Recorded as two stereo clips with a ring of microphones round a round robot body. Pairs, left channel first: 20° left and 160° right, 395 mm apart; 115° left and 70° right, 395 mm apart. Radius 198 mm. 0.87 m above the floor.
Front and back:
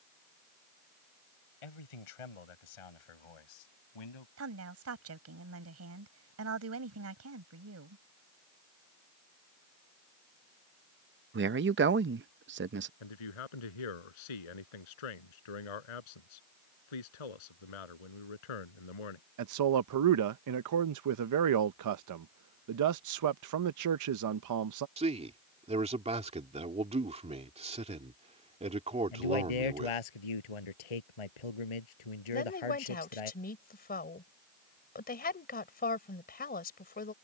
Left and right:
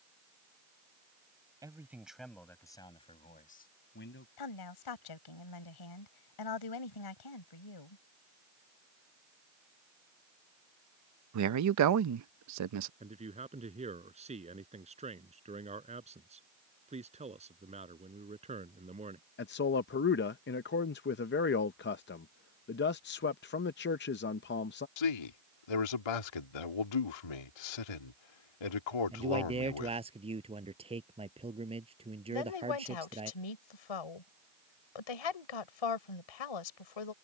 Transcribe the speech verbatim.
Everything trembled at the sound of her voice. Window... Come now, stop joking and lend a hand, and I'll do anything I can for you. Where are you going? Said Miss... And if you happen to hear or see anything strange during our absence, please tell us of the matter when we return in the morning. At Sola Peruta, in accordance with a very old custom, the dust swept from the churches on Palm Sunday. See, there is a basket that will do for me to sit in, and a cord to warm me with. Do I dare to ask of you to undertake my pilgrimage, to endure then the hardships that I... Then they went out to meet the foe, but they hadn't got far from the palace before the...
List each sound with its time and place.
1.6 s a man speaking: 15° left; by 4.3 s 50° left
4.4 s a woman speaking: 145° left
11.3 s a man speaking: 100° right
13.0 s a man speaking: 5° left
19.4 s a man speaking: 170° left
25.0 s a man speaking: 130° left
29.1 s a man speaking: 10° left
32.3 s a woman speaking: 90° left